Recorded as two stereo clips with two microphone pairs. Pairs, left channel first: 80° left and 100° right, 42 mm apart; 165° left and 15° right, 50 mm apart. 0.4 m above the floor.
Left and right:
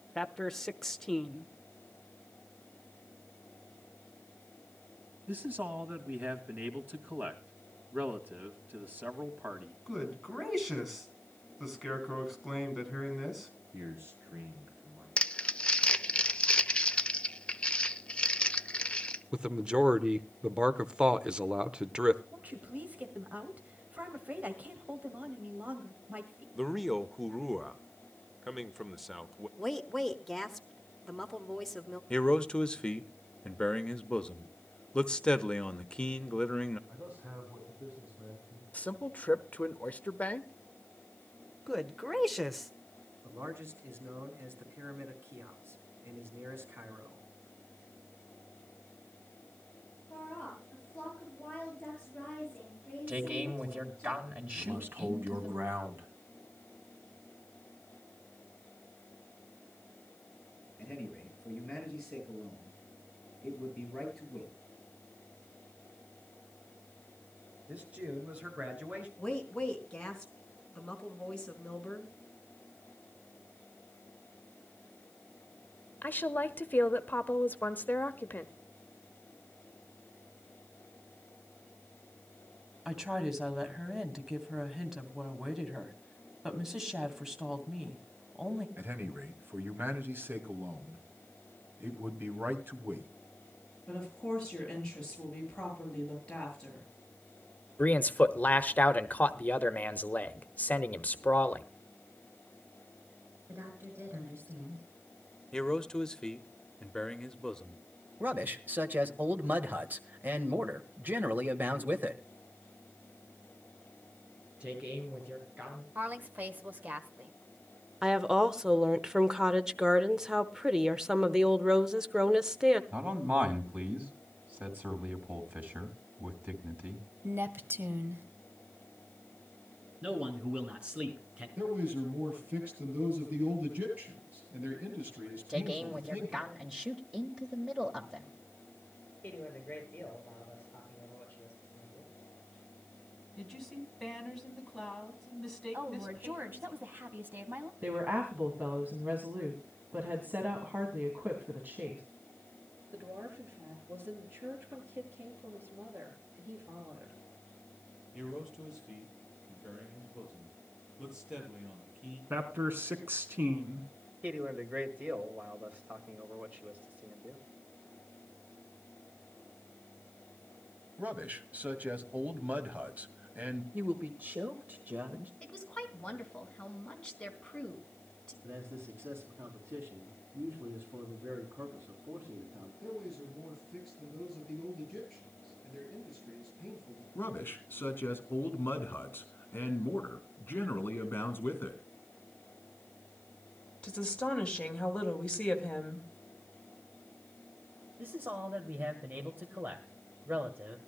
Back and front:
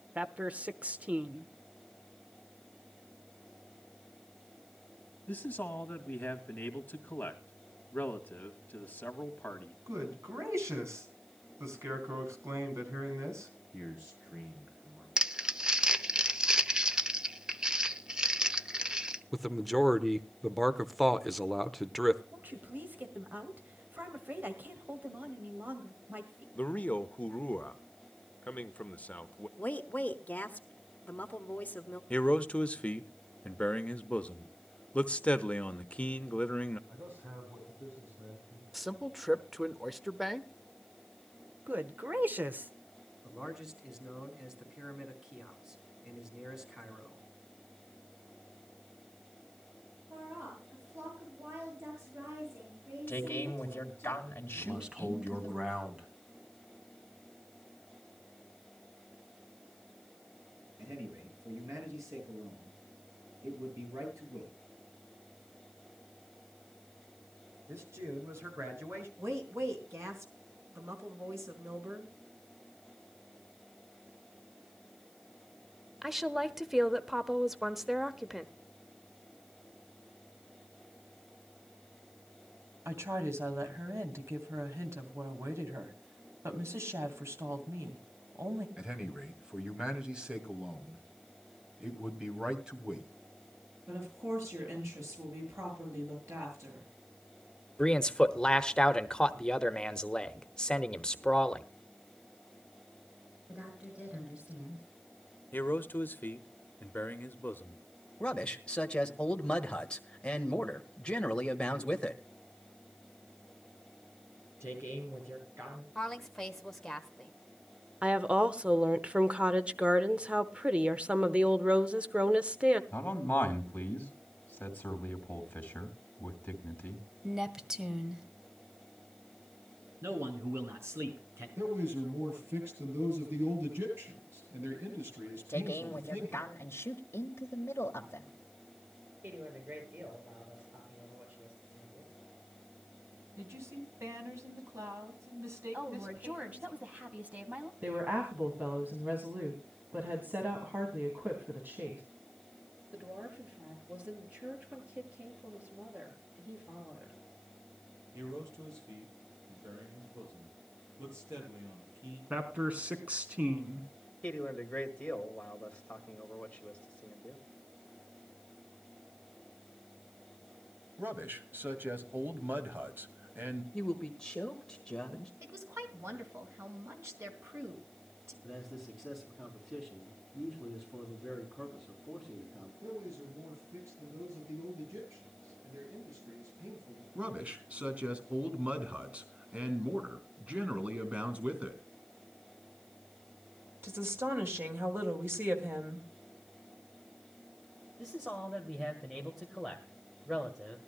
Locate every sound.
0.1 s a man speaking: straight ahead, 0.9 m
5.3 s a man speaking: 140° right, 2 m
9.9 s a man speaking: 15° right, 4.5 m
13.7 s a man speaking: 70° right, 4.5 m
15.2 s crumpling: 40° left, 0.7 m
19.3 s a man speaking: 100° right, 0.8 m
22.3 s a woman speaking: 60° right, 1.7 m
26.6 s a man speaking: straight behind, 0.9 m
29.6 s a woman speaking: 175° left, 1.4 m
32.1 s a man speaking: 130° left, 0.9 m
36.9 s a man speaking: 50° right, 3.5 m
38.7 s a man speaking: 75° left, 0.9 m
41.7 s a man speaking: 15° right, 1.0 m
43.2 s a man speaking: 90° right, 4 m
50.1 s a woman speaking: 15° left, 8 m
53.1 s a man speaking: 145° right, 2.5 m
54.5 s a man speaking: 85° right, 3.5 m
60.8 s a man speaking: straight ahead, 8.5 m
67.7 s a man speaking: 45° right, 6 m
69.2 s a woman speaking: 5° left, 4 m
76.0 s a woman speaking: 70° left, 1.0 m
82.8 s a woman speaking: 20° right, 3 m
88.8 s a man speaking: 85° right, 3 m
93.9 s a woman speaking: 5° left, 9 m
97.8 s a man speaking: 100° left, 1.1 m
103.5 s a woman speaking: 80° right, 6.5 m
105.5 s a man speaking: 150° left, 1.0 m
108.2 s a man speaking: 125° right, 1.5 m
114.6 s a man speaking: 40° right, 8.5 m
116.0 s a woman speaking: 115° right, 1.5 m
118.0 s a woman speaking: 50° right, 1.0 m
122.9 s a man speaking: 140° right, 3 m
127.2 s a woman speaking: 90° right, 1.8 m
130.0 s a man speaking: 40° right, 4.5 m
131.6 s a man speaking: 50° right, 9.5 m
135.5 s a man speaking: 165° right, 1.4 m
139.2 s a man speaking: 25° left, 7.5 m
143.4 s a woman speaking: 5° right, 3.5 m
145.7 s a woman speaking: 70° right, 2.5 m
147.8 s a woman speaking: 60° right, 3 m
152.9 s a woman speaking: 70° right, 6.5 m
158.1 s a man speaking: 30° right, 8 m
162.3 s a man speaking: 75° right, 4 m
164.2 s a man speaking: 135° right, 2.5 m
171.0 s a man speaking: 55° right, 1.9 m
173.7 s a woman speaking: 120° right, 1.5 m
175.4 s a woman speaking: 10° left, 3 m
178.4 s a man speaking: 90° right, 4 m
182.8 s a man speaking: 5° right, 8.5 m
187.2 s a man speaking: 45° left, 3.5 m
193.8 s a woman speaking: 15° left, 3 m
198.0 s a man speaking: 100° right, 2.0 m